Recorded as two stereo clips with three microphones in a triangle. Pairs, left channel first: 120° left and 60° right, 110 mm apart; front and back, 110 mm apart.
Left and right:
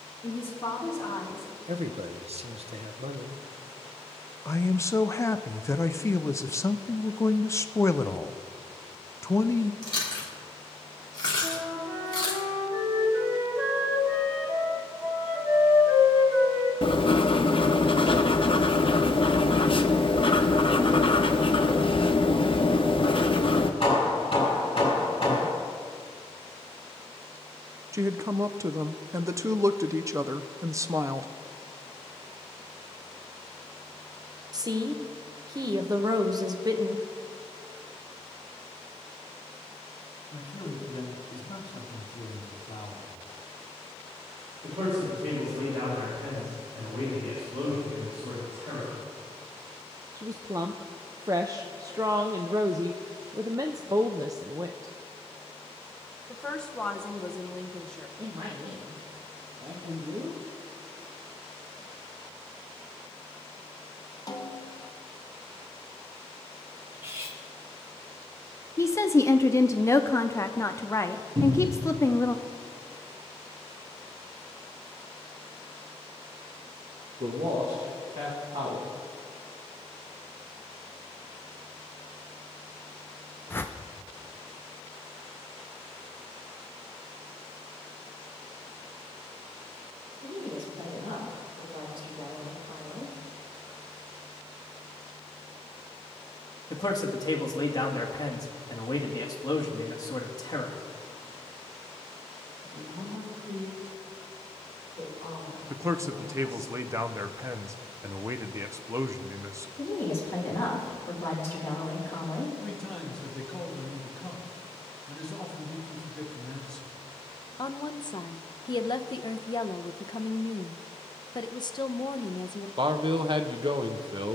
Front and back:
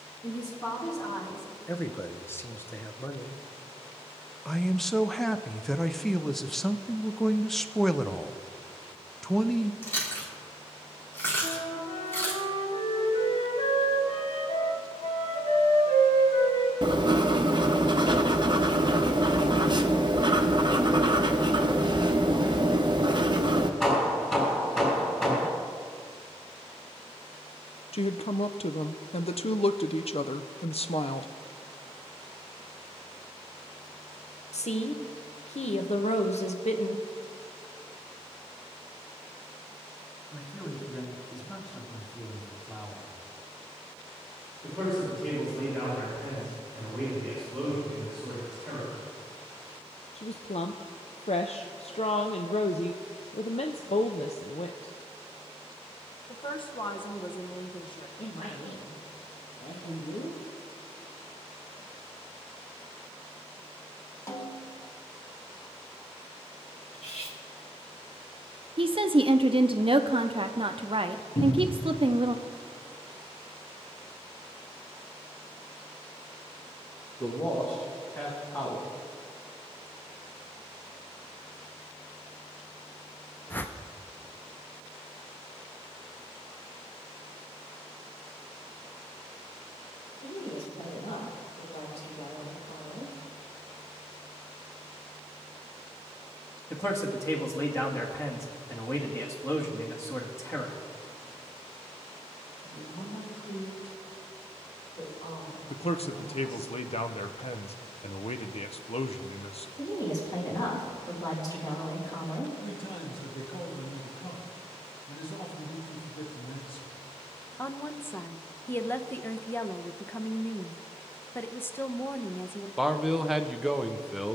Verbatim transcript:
In his father's eyes, everybody seems to have money. I am so happy that I feel as if something were going to spoil it all. Twenty... She had come up to them, and the two looked at each other and smiled. See, he of the rose is bitten. My feeling for them is not something feeling for flower. The clerks at the tables laid down their pens and awaited the explosion in a sort of terror. She was plump, fresh, strong, and rosy, with immense boldness and wit. The first rising was in Lincolnshire. In my name. And you? He says he entered into no contract not to write, and keeps slipping little... The wasp hath power. The clerks at the tables laid down their pens and awaited the explosion in a sort of terror. The clerks at the tables laid down their pens and awaited the explosion in a... The duty is played enough, replied Mister Donnelly calmly. Many times have they called on me to come, but it is often easy to get an answer. On one side, he had left the earth yellow with the coming moon, but it was still morning as he... Barville had you going, Phil.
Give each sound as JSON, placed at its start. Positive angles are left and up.
{"t": 0.2, "sound": "a woman speaking", "azimuth_deg": 50, "distance_m": 2.5}
{"t": 1.7, "sound": "a man speaking", "azimuth_deg": -70, "distance_m": 0.8}
{"t": 4.5, "sound": "a man speaking", "azimuth_deg": 85, "distance_m": 0.5}
{"t": 9.8, "sound": "chewing", "azimuth_deg": 70, "distance_m": 2.5}
{"t": 11.4, "sound": "a flute", "azimuth_deg": 5, "distance_m": 2.5}
{"t": 16.8, "sound": "writing", "azimuth_deg": 145, "distance_m": 0.7}
{"t": 23.8, "sound": "hammering", "azimuth_deg": 85, "distance_m": 4.0}
{"t": 27.9, "sound": "a woman speaking", "azimuth_deg": 0, "distance_m": 0.5}
{"t": 34.5, "sound": "a woman speaking", "azimuth_deg": -5, "distance_m": 1.0}
{"t": 40.3, "sound": "a man speaking", "azimuth_deg": 85, "distance_m": 3.5}
{"t": 44.6, "sound": "a man speaking", "azimuth_deg": -90, "distance_m": 5.0}
{"t": 50.1, "sound": "a woman speaking", "azimuth_deg": 0, "distance_m": 0.5}
{"t": 56.3, "sound": "a woman speaking", "azimuth_deg": 40, "distance_m": 1.2}
{"t": 58.2, "sound": "a man speaking", "azimuth_deg": -10, "distance_m": 1.4}
{"t": 64.3, "sound": "a snare drum", "azimuth_deg": 65, "distance_m": 0.9}
{"t": 66.9, "sound": "cutlery clinking", "azimuth_deg": 5, "distance_m": 1.8}
{"t": 68.8, "sound": "a woman speaking", "azimuth_deg": 175, "distance_m": 0.6}
{"t": 71.3, "sound": "a cupboard door", "azimuth_deg": -20, "distance_m": 2.5}
{"t": 77.2, "sound": "a man speaking", "azimuth_deg": -70, "distance_m": 1.8}
{"t": 83.5, "sound": "a whoosh", "azimuth_deg": 60, "distance_m": 0.6}
{"t": 90.2, "sound": "a woman speaking", "azimuth_deg": -25, "distance_m": 4.5}
{"t": 96.7, "sound": "a man speaking", "azimuth_deg": 65, "distance_m": 1.9}
{"t": 102.6, "sound": "a woman speaking", "azimuth_deg": -40, "distance_m": 4.5}
{"t": 105.7, "sound": "a man speaking", "azimuth_deg": 0, "distance_m": 0.7}
{"t": 109.8, "sound": "a woman speaking", "azimuth_deg": 55, "distance_m": 3.5}
{"t": 112.6, "sound": "a man speaking", "azimuth_deg": 35, "distance_m": 2.5}
{"t": 117.6, "sound": "a woman speaking", "azimuth_deg": 70, "distance_m": 0.6}
{"t": 122.8, "sound": "a man speaking", "azimuth_deg": -95, "distance_m": 0.8}